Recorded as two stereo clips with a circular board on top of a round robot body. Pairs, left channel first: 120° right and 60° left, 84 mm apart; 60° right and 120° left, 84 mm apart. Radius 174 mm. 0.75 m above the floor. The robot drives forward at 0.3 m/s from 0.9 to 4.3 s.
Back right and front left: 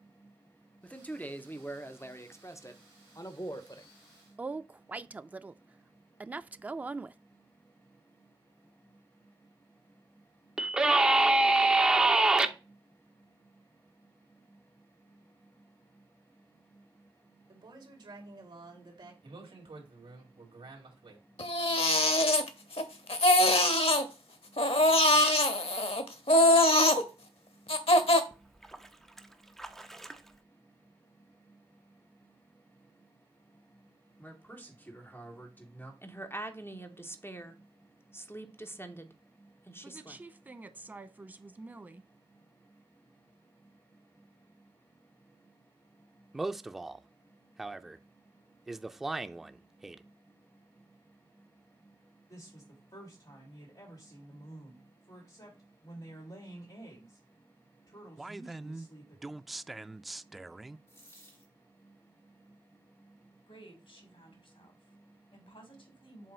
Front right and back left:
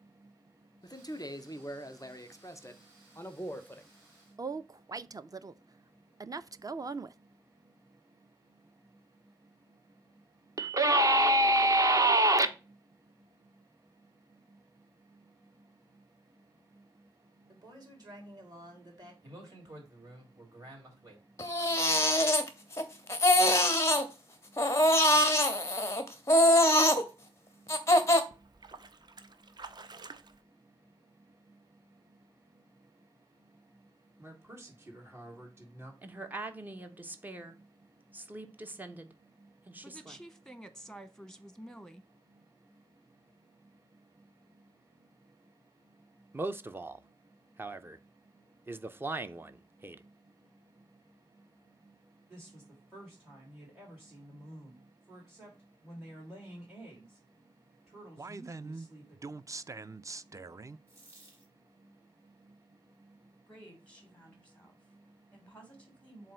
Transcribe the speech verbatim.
Within two days, we were, as Larry expressed it, on a war footing. Oh, quite a little. Enough to go on with. The boys were dragging along the bank. He motioned towards the room where Graham must wait. My persecutor, however, did not... In her agony of despair, sleep descended, and she slept. The chief thing at Cypher's was Millie. Most of all, however, is the flying one hated. This was the first time he had ever seen the moon, for except when they are laying eggs. Turtles Why then don't stand staring? Grave she found herself, and positively more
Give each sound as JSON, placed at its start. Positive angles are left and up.
{"t": 0.8, "sound": "a man speaking", "azimuth_deg": -50, "distance_m": 1.2}
{"t": 4.4, "sound": "a woman speaking", "azimuth_deg": 125, "distance_m": 0.6}
{"t": 10.6, "sound": "a scream", "azimuth_deg": 135, "distance_m": 1.1}
{"t": 17.5, "sound": "a woman speaking", "azimuth_deg": 85, "distance_m": 2.5}
{"t": 19.2, "sound": "a man speaking", "azimuth_deg": 70, "distance_m": 3.0}
{"t": 21.4, "sound": "a baby crying", "azimuth_deg": -120, "distance_m": 0.6}
{"t": 28.3, "sound": "a splash", "azimuth_deg": 155, "distance_m": 0.7}
{"t": 34.2, "sound": "a man speaking", "azimuth_deg": 175, "distance_m": 1.9}
{"t": 36.0, "sound": "a woman speaking", "azimuth_deg": -175, "distance_m": 1.1}
{"t": 39.8, "sound": "a woman speaking", "azimuth_deg": 15, "distance_m": 1.0}
{"t": 46.3, "sound": "a man speaking", "azimuth_deg": 145, "distance_m": 0.7}
{"t": 52.3, "sound": "a woman speaking", "azimuth_deg": -150, "distance_m": 2.5}
{"t": 58.2, "sound": "a man speaking", "azimuth_deg": 150, "distance_m": 0.6}
{"t": 60.9, "sound": "a dropped coin", "azimuth_deg": 180, "distance_m": 1.5}
{"t": 63.5, "sound": "a woman speaking", "azimuth_deg": -135, "distance_m": 2.5}